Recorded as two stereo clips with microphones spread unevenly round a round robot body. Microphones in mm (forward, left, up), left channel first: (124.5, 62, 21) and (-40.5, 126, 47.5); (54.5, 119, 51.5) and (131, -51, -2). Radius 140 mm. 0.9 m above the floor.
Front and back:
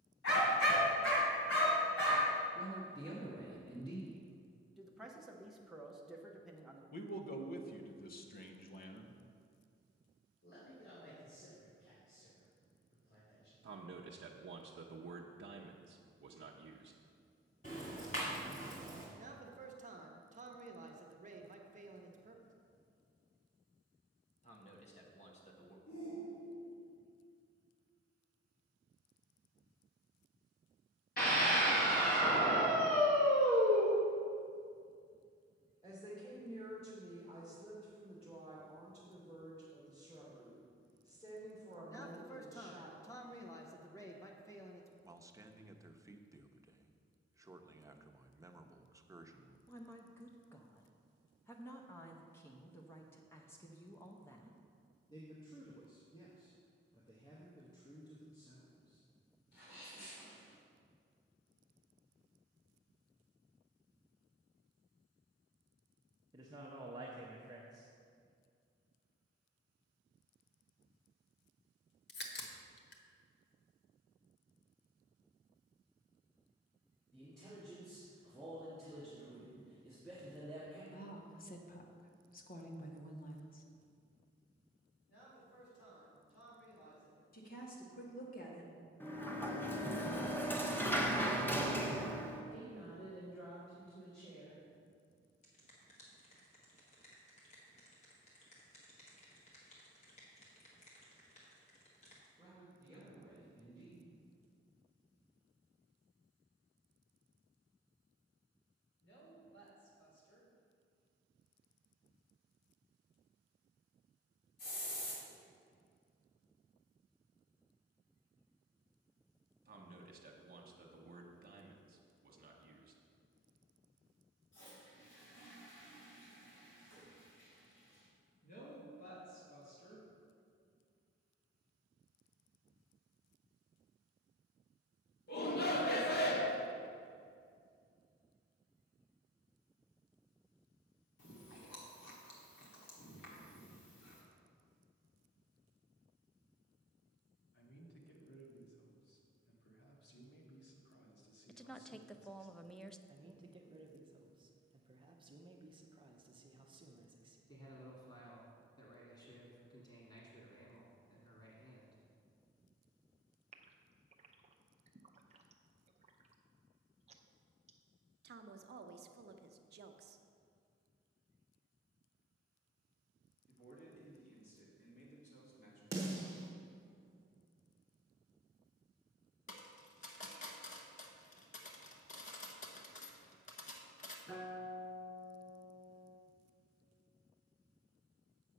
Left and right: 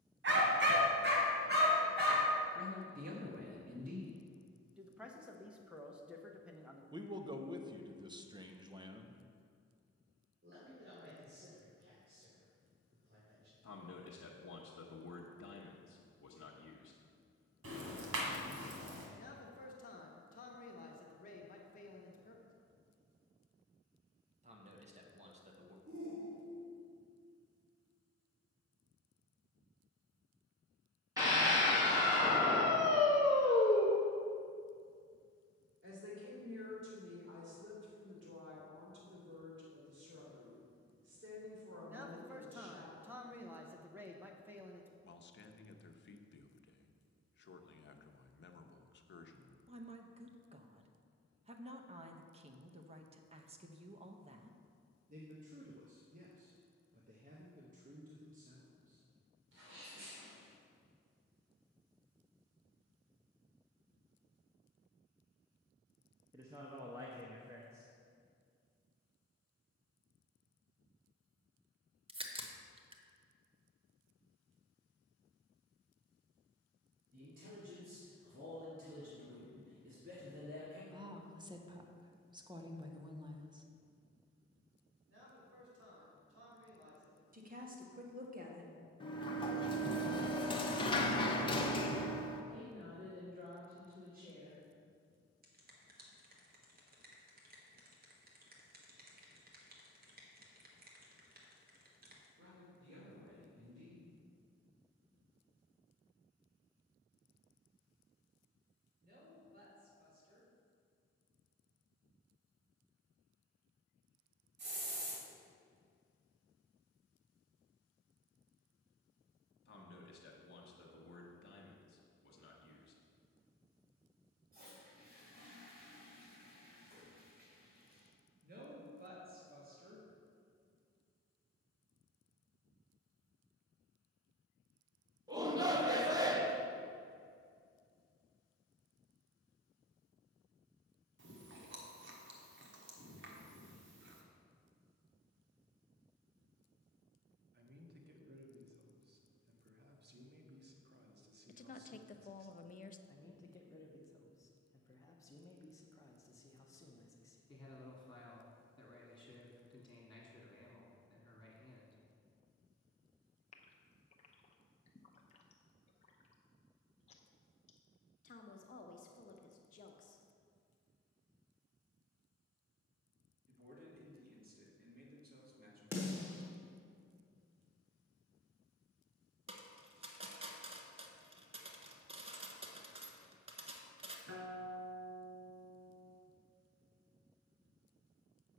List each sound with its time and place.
0.2 s a dog barking: 45° right, 1.6 m; by 2.5 s 25° right, 4 m
2.5 s a man speaking: 85° right, 1.4 m
4.8 s a man speaking: 95° right, 0.8 m
6.9 s a man speaking: 10° right, 1.0 m
10.4 s a man speaking: 45° right, 2.5 m
13.6 s a man speaking: 150° left, 0.6 m
17.6 s ticking: 85° right, 1.4 m
19.2 s a man speaking: 155° left, 1.0 m
24.4 s a man speaking: 50° right, 1.4 m
25.9 s a shout: 20° right, 2.5 m
31.2 s a scream: 5° right, 2 m
35.8 s a woman speaking: 90° right, 3 m
41.9 s a man speaking: 45° right, 1.0 m
45.0 s a man speaking: 80° left, 0.9 m
49.7 s a woman speaking: 90° right, 0.6 m
55.1 s a man speaking: 85° right, 0.8 m
59.5 s a sneeze: 65° right, 2.5 m
66.3 s a man speaking: 125° right, 0.6 m
72.1 s a crack: straight ahead, 1.1 m
77.1 s a man speaking: 110° right, 2.5 m
80.9 s a woman speaking: 15° right, 1.2 m
85.1 s a man speaking: 65° right, 3.5 m
87.3 s a woman speaking: 45° right, 1.7 m
89.0 s a sliding door: 40° left, 1.1 m
92.5 s a woman speaking: 30° right, 2 m
95.4 s a finger snap: 65° right, 1.4 m
102.4 s a man speaking: 90° right, 3 m
109.0 s a woman speaking: 35° right, 3.5 m
114.6 s a hiss: 55° right, 2.5 m
119.7 s a man speaking: 155° left, 1.3 m
124.5 s a toilet flushing: 25° right, 3 m
128.4 s a woman speaking: 60° right, 1.6 m
135.3 s a shout: straight ahead, 1.2 m
141.2 s chewing: 50° right, 1.3 m
147.5 s a man speaking: 50° right, 1.4 m
151.5 s a woman speaking: 60° left, 0.7 m
153.1 s a man speaking: 155° right, 0.8 m
157.5 s a man speaking: 35° left, 1.9 m
163.5 s a gasp: 170° left, 0.7 m
168.2 s a woman speaking: 175° left, 0.6 m
173.5 s a man speaking: 65° right, 1.9 m
175.9 s a snare drum: 125° right, 1.1 m
179.5 s a dropped coin: straight ahead, 1.0 m
184.3 s a guitar: 105° right, 3 m